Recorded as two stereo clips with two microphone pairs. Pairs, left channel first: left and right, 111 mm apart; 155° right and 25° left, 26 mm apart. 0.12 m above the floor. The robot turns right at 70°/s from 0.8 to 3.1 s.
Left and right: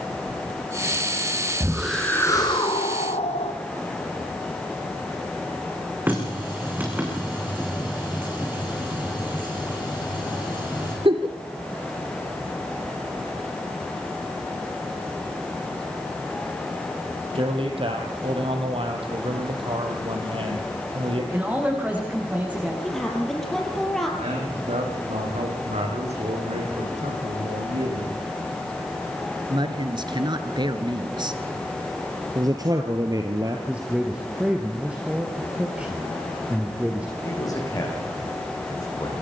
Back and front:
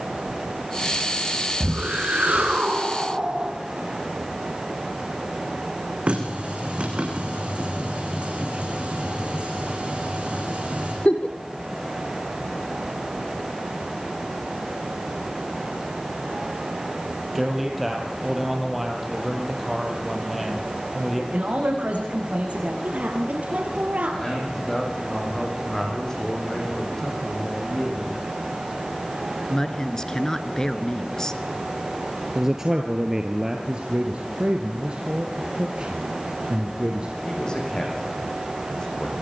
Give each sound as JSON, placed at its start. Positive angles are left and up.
{"t": 1.6, "sound": "a whoosh", "azimuth_deg": -20, "distance_m": 3.0}
{"t": 6.1, "sound": "a running tap", "azimuth_deg": -15, "distance_m": 6.0}
{"t": 11.1, "sound": "a giggle", "azimuth_deg": -130, "distance_m": 2.5}
{"t": 17.4, "sound": "a man speaking", "azimuth_deg": -60, "distance_m": 4.5}
{"t": 21.3, "sound": "a man speaking", "azimuth_deg": -15, "distance_m": 8.0}
{"t": 22.8, "sound": "a woman speaking", "azimuth_deg": 5, "distance_m": 3.0}
{"t": 24.2, "sound": "a man speaking", "azimuth_deg": -85, "distance_m": 7.0}
{"t": 29.5, "sound": "a woman speaking", "azimuth_deg": -100, "distance_m": 1.7}
{"t": 32.4, "sound": "a man speaking", "azimuth_deg": -45, "distance_m": 1.9}
{"t": 33.7, "sound": "a man speaking", "azimuth_deg": -15, "distance_m": 2.5}
{"t": 37.2, "sound": "a man speaking", "azimuth_deg": 145, "distance_m": 7.5}